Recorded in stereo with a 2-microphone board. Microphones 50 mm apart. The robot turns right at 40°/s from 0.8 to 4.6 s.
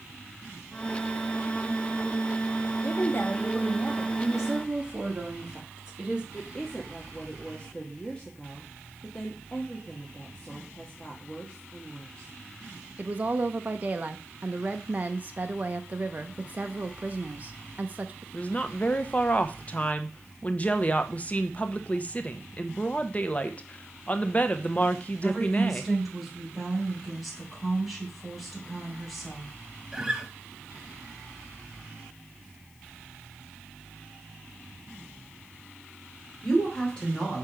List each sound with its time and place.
2.8 s a woman speaking: 115° left, 1.5 m; by 4.1 s 170° left, 1.5 m
4.2 s a woman speaking: 5° right (ahead or behind), 2.5 m; by 6.2 s 20° right (ahead or behind), 2.5 m
6.3 s a woman speaking: 20° left (ahead or behind), 1.3 m
13.0 s a woman speaking: 35° right (ahead or behind), 0.7 m
18.3 s a woman speaking: 30° left (ahead or behind), 0.8 m
25.2 s a woman speaking: centre (ahead or behind), 4 m
29.9 s a guitar: 10° right (ahead or behind), 1.1 m
36.4 s a woman speaking: 15° left (ahead or behind), 2.5 m